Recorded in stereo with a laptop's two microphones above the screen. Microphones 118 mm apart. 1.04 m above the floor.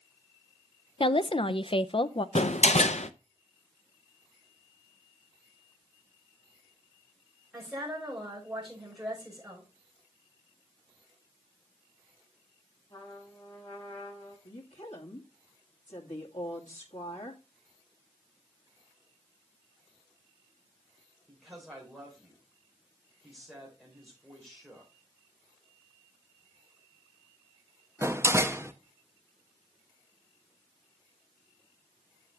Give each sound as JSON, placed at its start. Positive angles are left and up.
{"t": 1.0, "sound": "a woman speaking", "side_deg": 50, "distance_m": 0.5}
{"t": 2.4, "sound": "a door slam", "side_deg": 75, "distance_m": 0.6}
{"t": 7.5, "sound": "a woman speaking", "side_deg": 0, "distance_m": 5.0}
{"t": 12.9, "sound": "a trumpet", "side_deg": 65, "distance_m": 7.0}
{"t": 14.4, "sound": "a woman speaking", "side_deg": 70, "distance_m": 2.5}
{"t": 21.3, "sound": "a woman speaking", "side_deg": 0, "distance_m": 3.5}
{"t": 28.0, "sound": "a door slam", "side_deg": -20, "distance_m": 0.6}